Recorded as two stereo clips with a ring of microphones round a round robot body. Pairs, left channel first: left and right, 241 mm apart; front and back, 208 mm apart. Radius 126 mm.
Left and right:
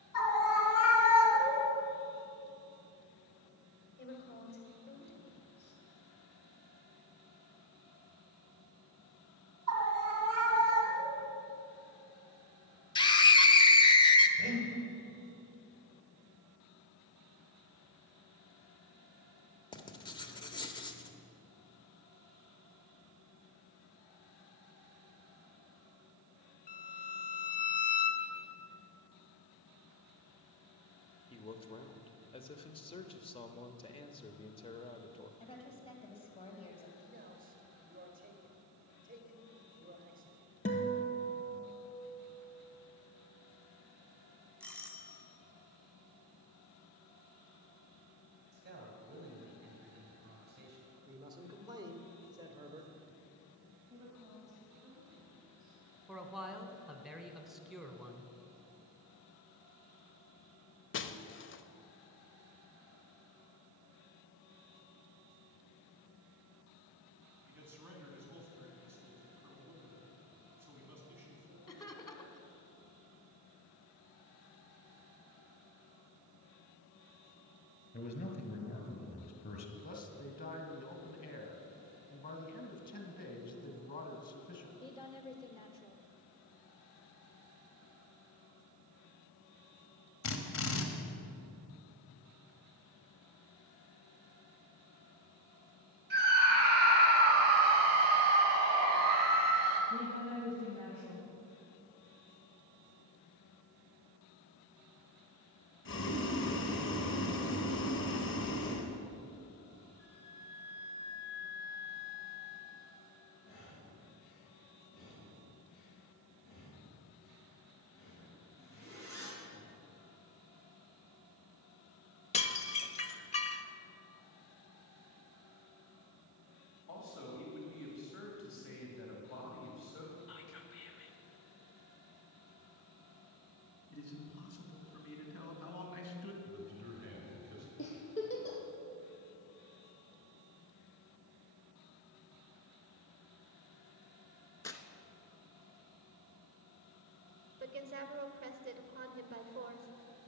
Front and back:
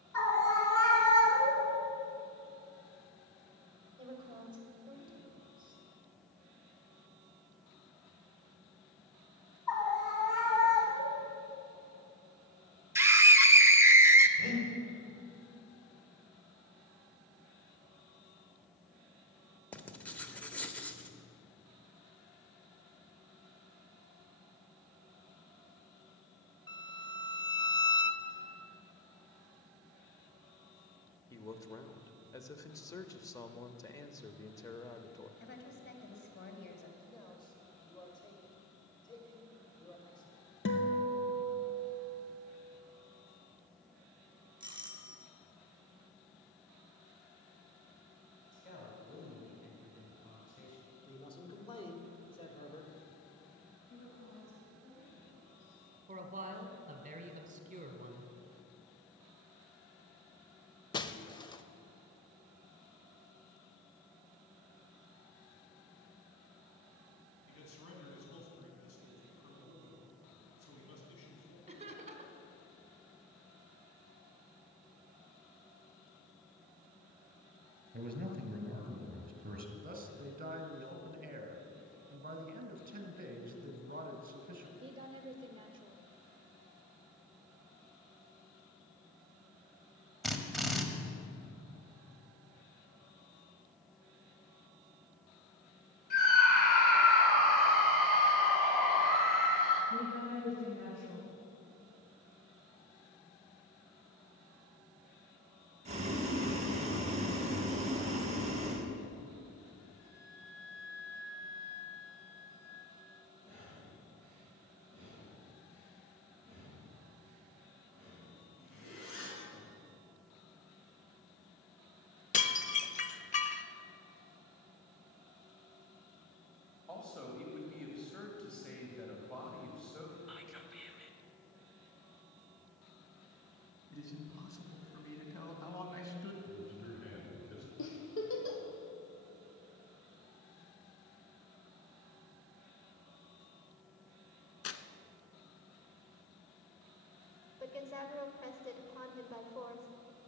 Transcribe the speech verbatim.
They were called Urdu-Boos. He looked round, as if in search of someone to answer the interrogatory. A retrospective is four years after. Yes, you are taken. Taken. You are executed. Stella willingly entered into the conversation. We mustn't complain, said Herbert. They were called Urdu-Boos. For a while, a very obscure one. He had surrendered his wealth-bearing estate to Colonel Overton, so he must issue forth. There was nothing remarkable in his person. Thus they died in the open air, and by the end of ten days they'd rotted sufficiently. He'd done everything natural. He'd done everything natural. Also, it would be absurd to say that a body of so... I command it. It is impossible for me to tell how long I stood... Lifted her hand and kissed it. But Gonzago pressed it upon him by force.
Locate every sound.
0.1 s a scream: 80° left, 5.5 m; by 1.8 s 60° left, 4 m
4.0 s a woman speaking: 120° left, 2 m
9.7 s a scream: 70° right, 1.8 m
12.9 s a scream: 120° left, 1.2 m
14.4 s breathing: 45° right, 2.5 m
19.7 s writing: 70° left, 1.1 m
26.7 s a violin: 60° left, 1.0 m
31.3 s a man speaking: 55° left, 1.0 m
35.4 s a woman speaking: 25° left, 2 m
37.0 s a man speaking: 60° right, 1.7 m
40.6 s a guitar: 30° left, 1.7 m
44.6 s a doorbell: 170° left, 1.6 m
48.5 s a man speaking: 50° right, 2.5 m
51.0 s a man speaking: 35° right, 1.6 m
53.9 s a woman speaking: 15° right, 2.5 m
56.1 s a man speaking: straight behind, 1.1 m
60.9 s breaking glass: 65° left, 0.8 m
67.5 s a man speaking: 10° right, 3 m
71.7 s laughter: 155° left, 1.7 m
77.9 s a man speaking: 140° left, 2.5 m
79.8 s a man speaking: 140° left, 1.9 m
84.8 s a woman speaking: 140° left, 1.0 m
90.2 s a drill: 90° left, 1.7 m
96.1 s a scream: 45° right, 3.5 m
99.9 s a woman speaking: 5° left, 6 m
105.8 s boiling: 125° left, 2 m
110.0 s a flute: 10° left, 4.5 m
113.4 s breathing: 80° left, 6 m
118.6 s a zipper: 10° left, 5 m
122.3 s dishes clattering: 40° left, 1.0 m
126.9 s a man speaking: 85° left, 2.5 m
130.3 s whispering: 90° left, 2 m
133.9 s a man speaking: 75° left, 2.5 m
136.5 s a man speaking: 45° right, 4 m
137.8 s a giggle: 25° left, 2.5 m
144.6 s tearing paper: 10° left, 0.7 m
147.6 s a woman speaking: 70° right, 1.1 m